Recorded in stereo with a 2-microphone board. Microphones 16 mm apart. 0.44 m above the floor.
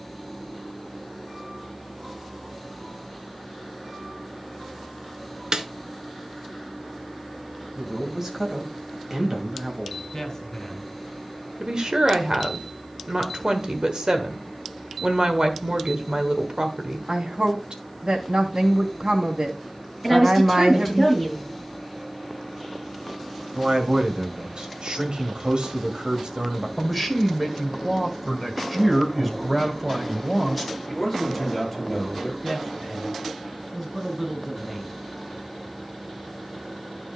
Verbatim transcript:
The road was cut out and unraveled. Yes, it had. To be sure I have. Not twenty, but seven. When my wife mortgaged my little property. I hoped that nothing would come of it. And I was determined to go to you. No, I avoided them things, shrinking close to the curbstone about a machine making cloth for next year is gratifying once. Yours would turn out to know that yesterday was but a little delay.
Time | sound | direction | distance
5.5 | a snare drum | 40° right (ahead or behind) | 1.0 m
7.8 | a man speaking | 20° right (ahead or behind) | 3 m
10.1 | a woman speaking | 30° left (ahead or behind) | 2.5 m
11.6 | a woman speaking | 40° right (ahead or behind) | 1.8 m
17.1 | a woman speaking | 60° right (ahead or behind) | 2.5 m
20.0 | a woman speaking | 5° left (ahead or behind) | 6.5 m
23.6 | a man speaking | 55° right (ahead or behind) | 2 m
26.8 | a man speaking | 10° right (ahead or behind) | 2 m
30.9 | a man speaking | 15° left (ahead or behind) | 7 m
32.4 | a woman speaking | 10° right (ahead or behind) | 5.5 m